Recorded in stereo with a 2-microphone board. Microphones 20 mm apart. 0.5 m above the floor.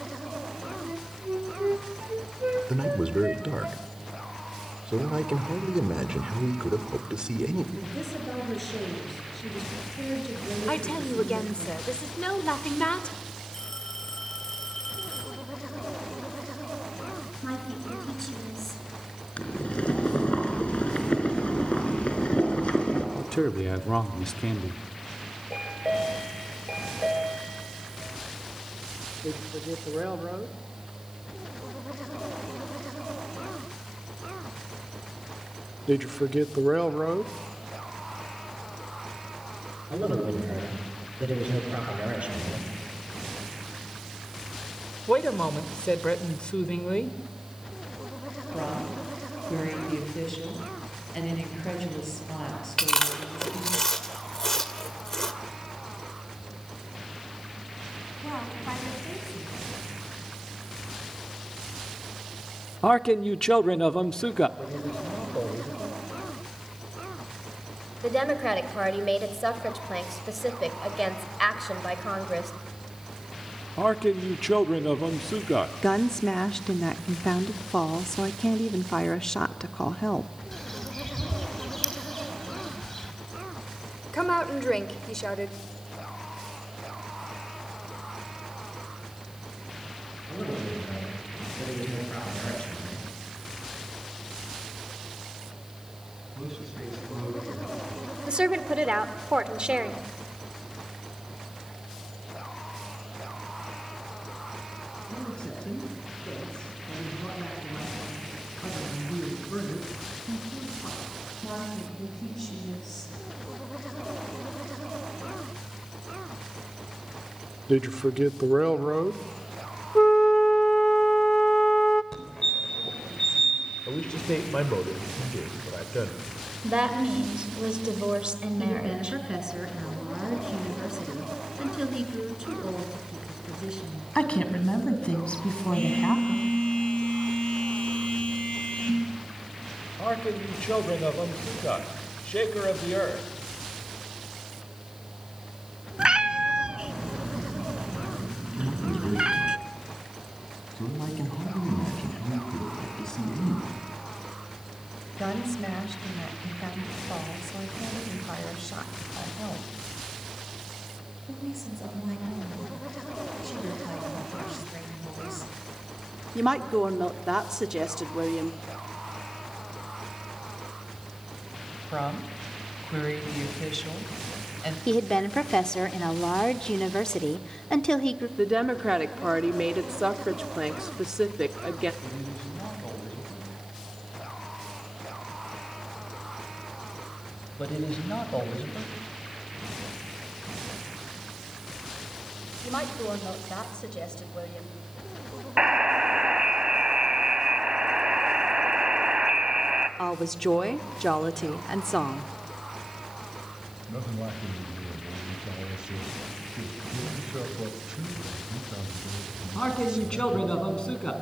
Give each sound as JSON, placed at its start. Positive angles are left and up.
{"t": 0.8, "sound": "a flute", "side_deg": -90, "distance_m": 3.5}
{"t": 2.7, "sound": "a man speaking", "side_deg": -40, "distance_m": 1.5}
{"t": 7.7, "sound": "a woman speaking", "side_deg": 5, "distance_m": 8.0}
{"t": 10.7, "sound": "a woman speaking", "side_deg": 60, "distance_m": 1.2}
{"t": 13.5, "sound": "a phone ringing", "side_deg": 20, "distance_m": 7.0}
{"t": 17.4, "sound": "a woman speaking", "side_deg": 15, "distance_m": 7.0}
{"t": 19.4, "sound": "boiling", "side_deg": 85, "distance_m": 3.5}
{"t": 23.1, "sound": "a man speaking", "side_deg": 25, "distance_m": 1.1}
{"t": 25.5, "sound": "a chime", "side_deg": -25, "distance_m": 7.0}
{"t": 29.2, "sound": "a man speaking", "side_deg": -40, "distance_m": 1.5}
{"t": 35.9, "sound": "a man speaking", "side_deg": -5, "distance_m": 0.9}
{"t": 39.9, "sound": "a man speaking", "side_deg": -80, "distance_m": 9.5}
{"t": 45.1, "sound": "a man speaking", "side_deg": 55, "distance_m": 1.4}
{"t": 48.5, "sound": "a woman speaking", "side_deg": 20, "distance_m": 8.5}
{"t": 52.8, "sound": "chewing", "side_deg": 25, "distance_m": 1.9}
{"t": 58.2, "sound": "a woman speaking", "side_deg": 10, "distance_m": 4.5}
{"t": 62.8, "sound": "a man speaking", "side_deg": 30, "distance_m": 0.7}
{"t": 64.6, "sound": "a man speaking", "side_deg": 60, "distance_m": 2.0}
{"t": 68.0, "sound": "a woman speaking", "side_deg": 0, "distance_m": 1.8}
{"t": 73.8, "sound": "a man speaking", "side_deg": 0, "distance_m": 0.7}
{"t": 75.8, "sound": "a woman speaking", "side_deg": 30, "distance_m": 0.7}
{"t": 80.5, "sound": "a bird", "side_deg": 15, "distance_m": 3.5}
{"t": 84.1, "sound": "a woman speaking", "side_deg": 20, "distance_m": 1.4}
{"t": 90.3, "sound": "a man speaking", "side_deg": 50, "distance_m": 9.5}
{"t": 96.3, "sound": "a man speaking", "side_deg": -10, "distance_m": 4.5}
{"t": 98.3, "sound": "a woman speaking", "side_deg": -50, "distance_m": 1.5}
{"t": 105.1, "sound": "a man speaking", "side_deg": 50, "distance_m": 5.0}
{"t": 111.4, "sound": "a woman speaking", "side_deg": 25, "distance_m": 9.0}
{"t": 117.7, "sound": "a man speaking", "side_deg": -20, "distance_m": 0.9}
{"t": 120.0, "sound": "a flute", "side_deg": 35, "distance_m": 0.7}
{"t": 122.1, "sound": "a fire alarm", "side_deg": 25, "distance_m": 3.5}
{"t": 123.9, "sound": "a man speaking", "side_deg": 45, "distance_m": 1.8}
{"t": 126.6, "sound": "a woman speaking", "side_deg": -50, "distance_m": 2.5}
{"t": 128.6, "sound": "a woman speaking", "side_deg": -30, "distance_m": 5.0}
{"t": 134.2, "sound": "a woman speaking", "side_deg": 65, "distance_m": 4.0}
{"t": 135.7, "sound": "a phone buzzing", "side_deg": 65, "distance_m": 5.5}
{"t": 140.0, "sound": "a man speaking", "side_deg": 65, "distance_m": 2.5}
{"t": 146.0, "sound": "a cat meowing", "side_deg": -55, "distance_m": 0.6}
{"t": 148.6, "sound": "a man speaking", "side_deg": 30, "distance_m": 4.0}
{"t": 155.2, "sound": "a woman speaking", "side_deg": 15, "distance_m": 3.0}
{"t": 161.3, "sound": "a woman speaking", "side_deg": 10, "distance_m": 10.0}
{"t": 166.3, "sound": "a woman speaking", "side_deg": -20, "distance_m": 1.2}
{"t": 171.9, "sound": "a woman speaking", "side_deg": 5, "distance_m": 3.0}
{"t": 174.9, "sound": "a woman speaking", "side_deg": 40, "distance_m": 0.9}
{"t": 178.4, "sound": "a woman speaking", "side_deg": -25, "distance_m": 0.9}
{"t": 182.0, "sound": "a man speaking", "side_deg": 70, "distance_m": 4.0}
{"t": 187.6, "sound": "a man speaking", "side_deg": 60, "distance_m": 2.5}
{"t": 192.6, "sound": "a woman speaking", "side_deg": 45, "distance_m": 2.5}
{"t": 195.6, "sound": "a buzzer", "side_deg": -50, "distance_m": 1.4}
{"t": 200.0, "sound": "a woman speaking", "side_deg": 20, "distance_m": 0.8}
{"t": 203.9, "sound": "a man speaking", "side_deg": -40, "distance_m": 2.5}
{"t": 209.6, "sound": "a man speaking", "side_deg": 50, "distance_m": 4.5}